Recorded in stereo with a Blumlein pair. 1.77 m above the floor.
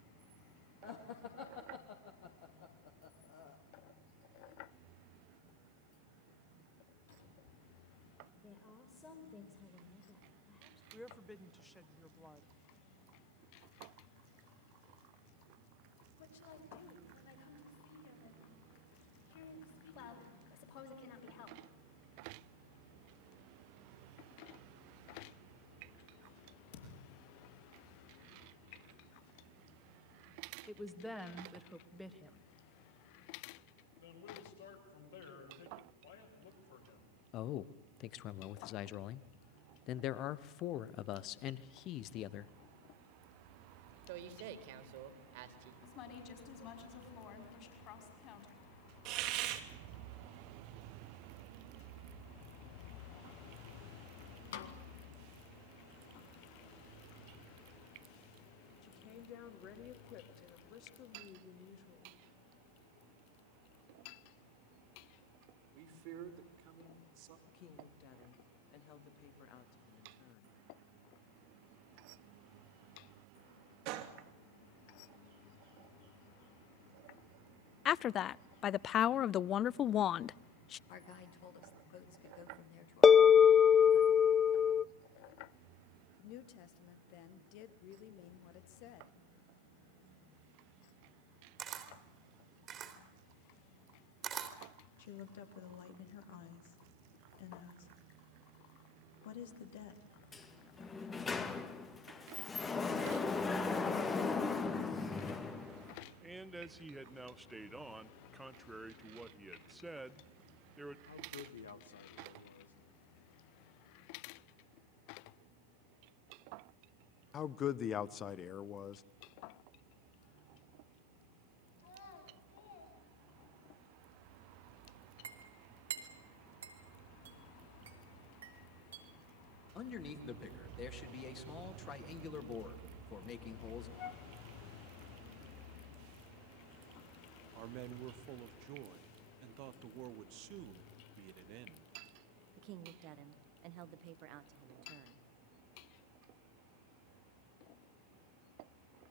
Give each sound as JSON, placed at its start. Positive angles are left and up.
{"t": 0.8, "sound": "laughter", "azimuth_deg": 55, "distance_m": 3.5}
{"t": 7.1, "sound": "a cupboard door", "azimuth_deg": 60, "distance_m": 10.0}
{"t": 8.4, "sound": "a woman speaking", "azimuth_deg": 20, "distance_m": 4.0}
{"t": 10.9, "sound": "a woman speaking", "azimuth_deg": 5, "distance_m": 1.8}
{"t": 16.1, "sound": "a woman speaking", "azimuth_deg": 65, "distance_m": 8.0}
{"t": 19.9, "sound": "a woman speaking", "azimuth_deg": 45, "distance_m": 6.0}
{"t": 26.7, "sound": "a thud", "azimuth_deg": 55, "distance_m": 7.0}
{"t": 30.7, "sound": "a woman speaking", "azimuth_deg": 5, "distance_m": 2.5}
{"t": 34.0, "sound": "a man speaking", "azimuth_deg": 65, "distance_m": 8.0}
{"t": 37.3, "sound": "a man speaking", "azimuth_deg": 35, "distance_m": 1.1}
{"t": 44.1, "sound": "a man speaking", "azimuth_deg": -50, "distance_m": 3.5}
{"t": 45.8, "sound": "a woman speaking", "azimuth_deg": 40, "distance_m": 6.0}
{"t": 49.0, "sound": "a hiss", "azimuth_deg": -40, "distance_m": 3.0}
{"t": 54.5, "sound": "a snare drum", "azimuth_deg": 55, "distance_m": 1.9}
{"t": 58.8, "sound": "a woman speaking", "azimuth_deg": 40, "distance_m": 3.5}
{"t": 65.7, "sound": "a man speaking", "azimuth_deg": -45, "distance_m": 3.5}
{"t": 67.5, "sound": "a woman speaking", "azimuth_deg": 40, "distance_m": 3.0}
{"t": 73.8, "sound": "a gunshot", "azimuth_deg": -45, "distance_m": 3.0}
{"t": 77.8, "sound": "a woman speaking", "azimuth_deg": 30, "distance_m": 0.5}
{"t": 80.9, "sound": "a woman speaking", "azimuth_deg": 50, "distance_m": 2.5}
{"t": 83.0, "sound": "a bell", "azimuth_deg": 20, "distance_m": 0.6}
{"t": 86.2, "sound": "a woman speaking", "azimuth_deg": 45, "distance_m": 1.8}
{"t": 91.6, "sound": "a camera shutter", "azimuth_deg": -25, "distance_m": 3.0}
{"t": 95.0, "sound": "a woman speaking", "azimuth_deg": 55, "distance_m": 3.0}
{"t": 100.3, "sound": "a sliding door", "azimuth_deg": 20, "distance_m": 2.0}
{"t": 106.2, "sound": "a man speaking", "azimuth_deg": -5, "distance_m": 1.3}
{"t": 111.1, "sound": "a man speaking", "azimuth_deg": 65, "distance_m": 2.0}
{"t": 117.3, "sound": "a man speaking", "azimuth_deg": 30, "distance_m": 1.0}
{"t": 121.8, "sound": "a child speaking", "azimuth_deg": 65, "distance_m": 9.0}
{"t": 125.2, "sound": "a clink", "azimuth_deg": -65, "distance_m": 3.0}
{"t": 129.8, "sound": "a man speaking", "azimuth_deg": 30, "distance_m": 3.5}
{"t": 134.0, "sound": "a flute", "azimuth_deg": 40, "distance_m": 1.3}
{"t": 137.6, "sound": "a man speaking", "azimuth_deg": -45, "distance_m": 1.4}
{"t": 142.6, "sound": "a woman speaking", "azimuth_deg": -40, "distance_m": 1.8}